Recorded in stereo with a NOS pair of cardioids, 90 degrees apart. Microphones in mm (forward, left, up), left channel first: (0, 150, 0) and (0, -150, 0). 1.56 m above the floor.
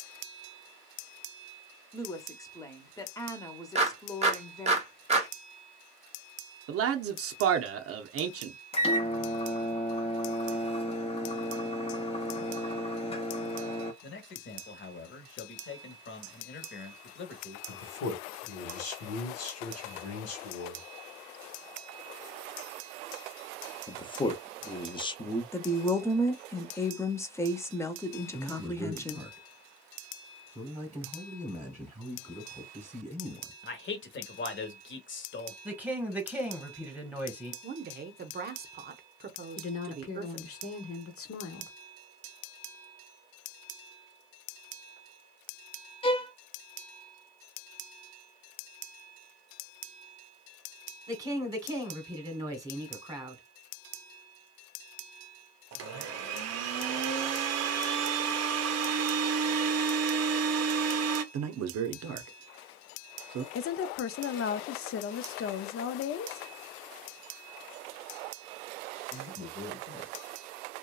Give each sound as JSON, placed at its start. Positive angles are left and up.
{"t": 1.9, "sound": "a woman speaking", "azimuth_deg": 10, "distance_m": 0.9}
{"t": 3.8, "sound": "a clap", "azimuth_deg": -25, "distance_m": 0.9}
{"t": 6.7, "sound": "a man speaking", "azimuth_deg": -55, "distance_m": 0.6}
{"t": 8.7, "sound": "a microwave", "azimuth_deg": 20, "distance_m": 0.7}
{"t": 14.0, "sound": "a man speaking", "azimuth_deg": 45, "distance_m": 1.1}
{"t": 17.7, "sound": "a man speaking", "azimuth_deg": 60, "distance_m": 1.3}
{"t": 23.9, "sound": "a man speaking", "azimuth_deg": 15, "distance_m": 0.7}
{"t": 25.5, "sound": "a woman speaking", "azimuth_deg": 10, "distance_m": 0.7}
{"t": 28.3, "sound": "a man speaking", "azimuth_deg": -10, "distance_m": 1.2}
{"t": 33.6, "sound": "a man speaking", "azimuth_deg": 45, "distance_m": 1.0}
{"t": 35.6, "sound": "a woman speaking", "azimuth_deg": -5, "distance_m": 1.4}
{"t": 37.6, "sound": "a woman speaking", "azimuth_deg": -35, "distance_m": 0.7}
{"t": 39.6, "sound": "a woman speaking", "azimuth_deg": 50, "distance_m": 1.0}
{"t": 46.0, "sound": "a violin", "azimuth_deg": 20, "distance_m": 0.5}
{"t": 51.1, "sound": "a woman speaking", "azimuth_deg": -10, "distance_m": 1.2}
{"t": 55.7, "sound": "a blender", "azimuth_deg": -65, "distance_m": 0.6}
{"t": 61.3, "sound": "a man speaking", "azimuth_deg": -70, "distance_m": 0.7}
{"t": 63.5, "sound": "a woman speaking", "azimuth_deg": 50, "distance_m": 0.6}
{"t": 69.1, "sound": "a man speaking", "azimuth_deg": 40, "distance_m": 1.0}